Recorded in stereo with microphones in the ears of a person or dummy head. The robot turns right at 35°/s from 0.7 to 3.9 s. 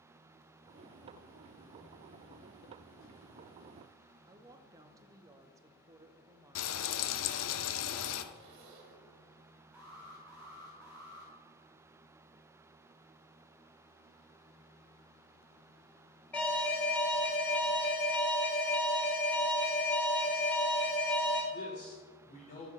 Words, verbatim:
I walked down to the yards a quarter of a mile. This we know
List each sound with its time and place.
4.2 s a woman speaking: 20° right (ahead or behind), 1.2 m
6.5 s frying: 75° left (ahead or behind), 1.1 m
8.3 s a zipper: 50° right (ahead or behind), 2.5 m
9.7 s an alarm: 5° right (ahead or behind), 6 m
16.3 s an alarm: 5° left (ahead or behind), 3 m
21.5 s a man speaking: 45° left (ahead or behind), 3.5 m